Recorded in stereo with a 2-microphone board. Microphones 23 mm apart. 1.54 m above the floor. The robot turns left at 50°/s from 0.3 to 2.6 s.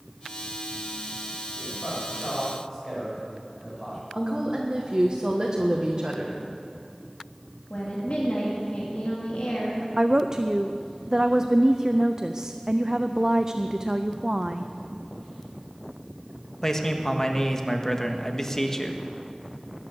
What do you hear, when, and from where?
1.6 s a man speaking: 75° left (ahead or behind), 7.5 m; by 4.0 s 20° left (ahead or behind), 7.5 m
4.1 s a woman speaking: 30° right (ahead or behind), 1.5 m
7.7 s a woman speaking: 70° left (ahead or behind), 2.5 m
10.0 s a woman speaking: 25° right (ahead or behind), 0.5 m
16.6 s a man speaking: 20° left (ahead or behind), 1.4 m